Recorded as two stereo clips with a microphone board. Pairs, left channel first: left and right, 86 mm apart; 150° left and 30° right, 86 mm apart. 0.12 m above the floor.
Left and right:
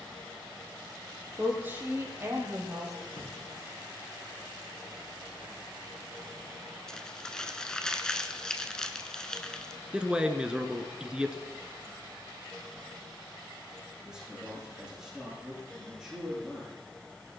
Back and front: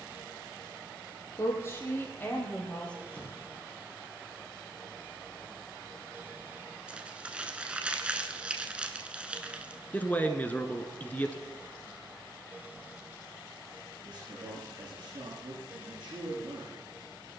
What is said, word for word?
Both she and her health. Get away, miserable idiot. This development has the strong hope that mature learn.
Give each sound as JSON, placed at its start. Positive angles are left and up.
{"t": 1.4, "sound": "a woman speaking", "azimuth_deg": -160, "distance_m": 4.5}
{"t": 3.1, "sound": "an explosion", "azimuth_deg": 75, "distance_m": 6.0}
{"t": 6.9, "sound": "crumpling", "azimuth_deg": 25, "distance_m": 1.3}
{"t": 9.9, "sound": "a man speaking", "azimuth_deg": -160, "distance_m": 1.4}
{"t": 14.0, "sound": "a man speaking", "azimuth_deg": 0, "distance_m": 7.5}